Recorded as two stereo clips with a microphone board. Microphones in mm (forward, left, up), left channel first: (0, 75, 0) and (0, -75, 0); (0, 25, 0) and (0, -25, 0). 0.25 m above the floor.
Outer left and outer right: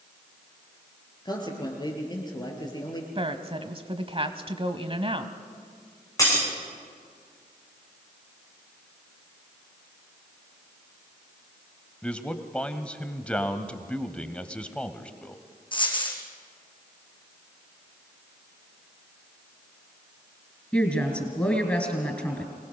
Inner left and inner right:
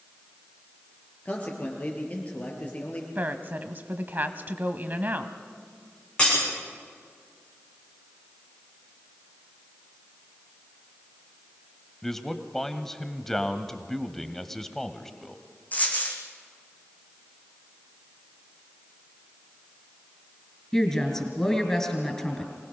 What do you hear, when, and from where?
1.2 s a man speaking: 30° left (ahead or behind), 4.5 m
3.1 s a woman speaking: 40° right (ahead or behind), 1.2 m
6.2 s breaking glass: 20° left (ahead or behind), 7 m
12.0 s a man speaking: 5° left (ahead or behind), 1.0 m
15.7 s a dropped coin: 35° left (ahead or behind), 2.5 m
20.7 s a woman speaking: 10° left (ahead or behind), 3 m